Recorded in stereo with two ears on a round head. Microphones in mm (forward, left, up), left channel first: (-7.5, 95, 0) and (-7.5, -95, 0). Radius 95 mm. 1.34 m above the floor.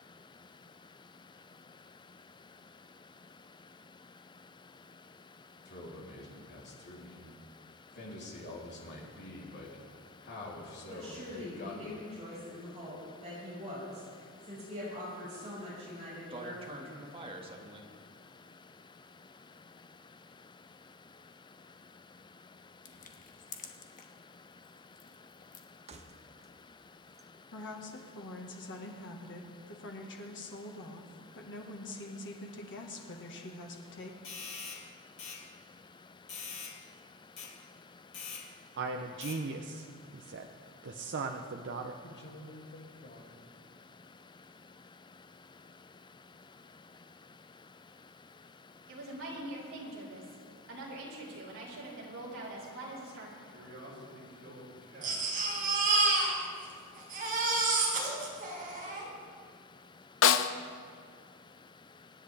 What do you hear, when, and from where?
5.7 s a man speaking: 50° left (ahead or behind), 3.5 m
10.9 s a woman speaking: 35° right (ahead or behind), 5.5 m
16.3 s a man speaking: 25° right (ahead or behind), 1.8 m
22.9 s crushing: 35° left (ahead or behind), 1.1 m
25.9 s keys jangling: 30° right (ahead or behind), 0.7 m
27.5 s a woman speaking: 55° left (ahead or behind), 1.5 m
34.2 s a doorbell: 55° left (ahead or behind), 2.5 m
38.8 s a man speaking: 55° right (ahead or behind), 0.7 m
42.0 s a man speaking: 50° left (ahead or behind), 2.5 m
48.9 s a woman speaking: 65° right (ahead or behind), 4 m
53.4 s a man speaking: 50° right (ahead or behind), 5 m
55.0 s a baby crying: 40° right (ahead or behind), 3.5 m
60.2 s a snare drum: 60° left (ahead or behind), 0.6 m